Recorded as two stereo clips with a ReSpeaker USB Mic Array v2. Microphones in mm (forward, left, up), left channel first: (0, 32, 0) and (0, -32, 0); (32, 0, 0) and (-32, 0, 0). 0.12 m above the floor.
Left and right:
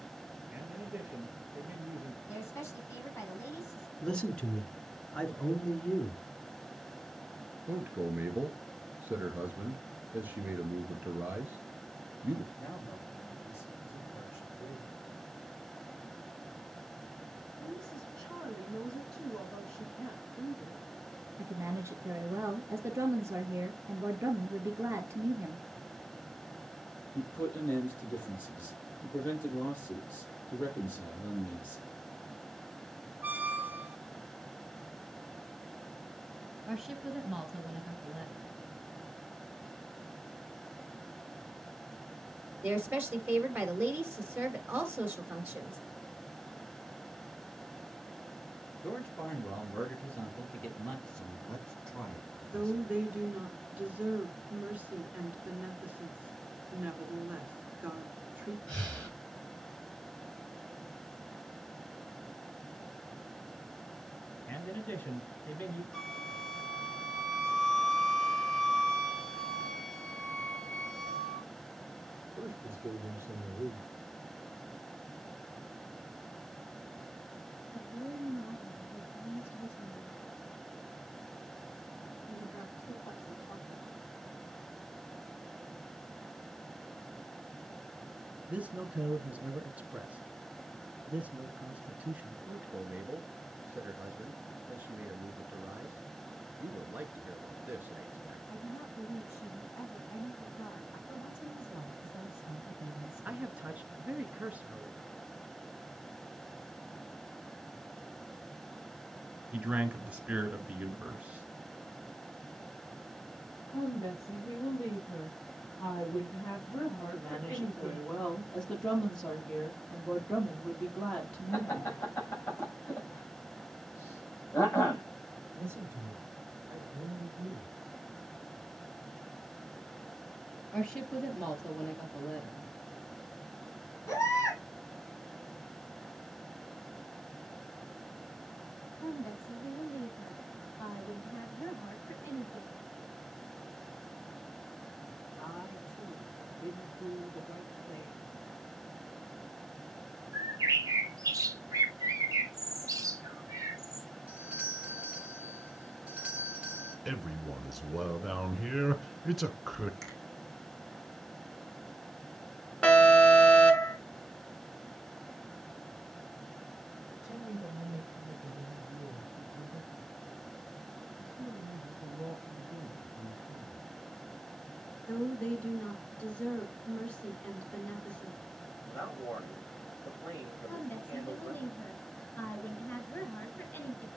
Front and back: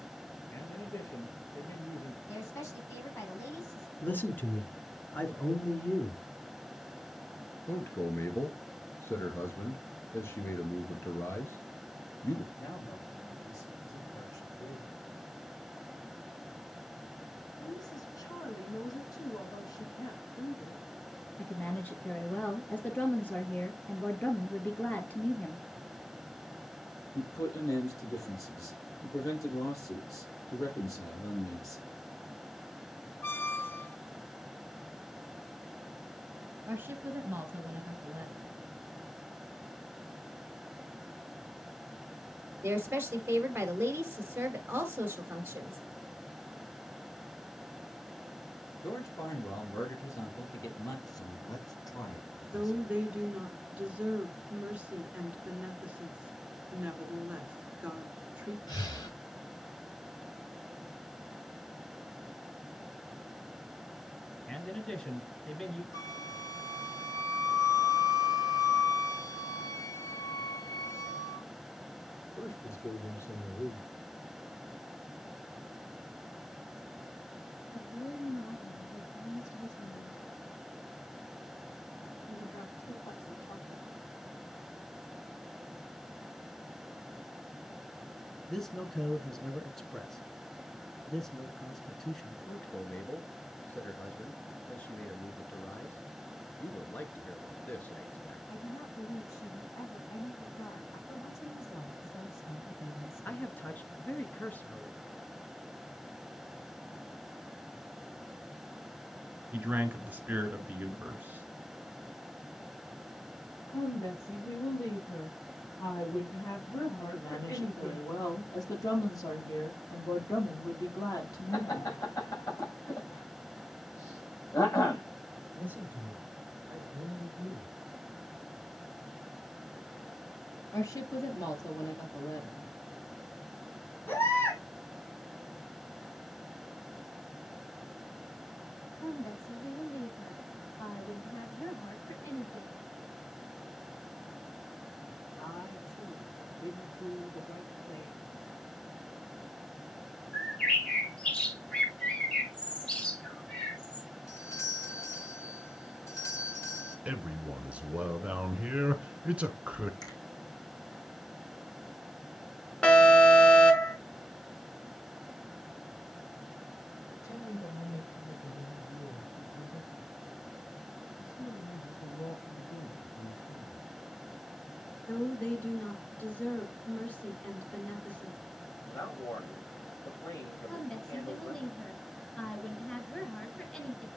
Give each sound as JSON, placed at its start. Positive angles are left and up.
{"t": 0.5, "sound": "a man speaking", "azimuth_deg": -30, "distance_m": 1.7}
{"t": 2.3, "sound": "a woman speaking", "azimuth_deg": 45, "distance_m": 5.5}
{"t": 4.0, "sound": "a man speaking", "azimuth_deg": 30, "distance_m": 1.4}
{"t": 7.7, "sound": "a man speaking", "azimuth_deg": -35, "distance_m": 1.9}
{"t": 12.5, "sound": "a man speaking", "azimuth_deg": 35, "distance_m": 7.0}
{"t": 17.6, "sound": "a woman speaking", "azimuth_deg": 15, "distance_m": 5.5}
{"t": 21.4, "sound": "a woman speaking", "azimuth_deg": -55, "distance_m": 2.5}
{"t": 27.1, "sound": "a man speaking", "azimuth_deg": 30, "distance_m": 4.0}
{"t": 33.2, "sound": "a squeak", "azimuth_deg": -40, "distance_m": 0.6}
{"t": 36.7, "sound": "a woman speaking", "azimuth_deg": -170, "distance_m": 1.5}
{"t": 42.6, "sound": "a woman speaking", "azimuth_deg": -135, "distance_m": 1.7}
{"t": 48.8, "sound": "a man speaking", "azimuth_deg": 25, "distance_m": 3.0}
{"t": 51.1, "sound": "a man speaking", "azimuth_deg": 15, "distance_m": 5.5}
{"t": 52.5, "sound": "a woman speaking", "azimuth_deg": -125, "distance_m": 1.8}
{"t": 58.7, "sound": "breathing", "azimuth_deg": 15, "distance_m": 5.0}
{"t": 64.5, "sound": "a man speaking", "azimuth_deg": 75, "distance_m": 1.7}
{"t": 65.9, "sound": "a flute", "azimuth_deg": 10, "distance_m": 1.2}
{"t": 72.4, "sound": "a man speaking", "azimuth_deg": -45, "distance_m": 2.5}
{"t": 77.7, "sound": "a woman speaking", "azimuth_deg": 35, "distance_m": 4.5}
{"t": 82.3, "sound": "a woman speaking", "azimuth_deg": 45, "distance_m": 4.5}
{"t": 88.5, "sound": "a man speaking", "azimuth_deg": -80, "distance_m": 1.2}
{"t": 92.5, "sound": "a man speaking", "azimuth_deg": -50, "distance_m": 1.4}
{"t": 98.5, "sound": "a woman speaking", "azimuth_deg": 40, "distance_m": 7.0}
{"t": 101.1, "sound": "a woman speaking", "azimuth_deg": 45, "distance_m": 3.5}
{"t": 103.2, "sound": "a man speaking", "azimuth_deg": -45, "distance_m": 1.2}
{"t": 109.5, "sound": "a man speaking", "azimuth_deg": -145, "distance_m": 1.8}
{"t": 113.7, "sound": "a woman speaking", "azimuth_deg": 45, "distance_m": 5.0}
{"t": 117.0, "sound": "a woman speaking", "azimuth_deg": 20, "distance_m": 4.0}
{"t": 121.5, "sound": "laughter", "azimuth_deg": 40, "distance_m": 6.0}
{"t": 125.5, "sound": "a man speaking", "azimuth_deg": -125, "distance_m": 1.8}
{"t": 130.7, "sound": "a woman speaking", "azimuth_deg": 15, "distance_m": 2.5}
{"t": 134.1, "sound": "a baby crying", "azimuth_deg": 55, "distance_m": 3.0}
{"t": 138.9, "sound": "a woman speaking", "azimuth_deg": 40, "distance_m": 6.0}
{"t": 145.4, "sound": "a man speaking", "azimuth_deg": 35, "distance_m": 6.5}
{"t": 150.3, "sound": "a bird", "azimuth_deg": -70, "distance_m": 1.7}
{"t": 154.3, "sound": "a doorbell", "azimuth_deg": -25, "distance_m": 2.5}
{"t": 157.1, "sound": "a man speaking", "azimuth_deg": 175, "distance_m": 1.2}
{"t": 160.0, "sound": "a finger snap", "azimuth_deg": 10, "distance_m": 4.0}
{"t": 162.8, "sound": "an alarm", "azimuth_deg": 45, "distance_m": 1.7}
{"t": 167.2, "sound": "a woman speaking", "azimuth_deg": -10, "distance_m": 3.5}
{"t": 171.2, "sound": "a man speaking", "azimuth_deg": 0, "distance_m": 4.0}
{"t": 175.1, "sound": "a woman speaking", "azimuth_deg": 45, "distance_m": 1.8}
{"t": 178.9, "sound": "a man speaking", "azimuth_deg": 35, "distance_m": 7.0}
{"t": 180.6, "sound": "a woman speaking", "azimuth_deg": 70, "distance_m": 1.7}